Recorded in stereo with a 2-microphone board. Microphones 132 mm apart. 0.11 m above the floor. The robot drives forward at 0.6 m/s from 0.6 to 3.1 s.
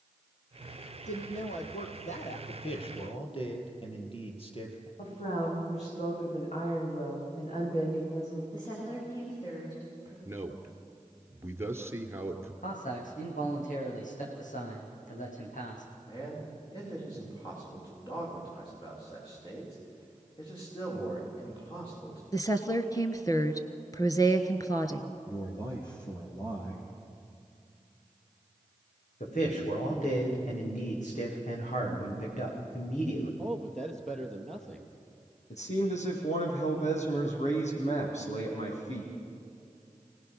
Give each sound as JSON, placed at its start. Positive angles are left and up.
{"t": 1.1, "sound": "a woman speaking", "side_deg": 65, "distance_m": 2.5}
{"t": 2.5, "sound": "a man speaking", "side_deg": 45, "distance_m": 3.0}
{"t": 5.0, "sound": "a woman speaking", "side_deg": 60, "distance_m": 8.5}
{"t": 8.5, "sound": "a woman speaking", "side_deg": 35, "distance_m": 7.5}
{"t": 10.2, "sound": "a man speaking", "side_deg": -20, "distance_m": 1.9}
{"t": 12.6, "sound": "a man speaking", "side_deg": 75, "distance_m": 6.0}
{"t": 16.1, "sound": "a man speaking", "side_deg": 35, "distance_m": 9.0}
{"t": 22.3, "sound": "a woman speaking", "side_deg": 25, "distance_m": 1.4}
{"t": 25.3, "sound": "a man speaking", "side_deg": 30, "distance_m": 3.5}
{"t": 29.2, "sound": "a man speaking", "side_deg": 65, "distance_m": 6.5}
{"t": 33.4, "sound": "a man speaking", "side_deg": 5, "distance_m": 2.0}
{"t": 35.5, "sound": "a man speaking", "side_deg": 60, "distance_m": 5.0}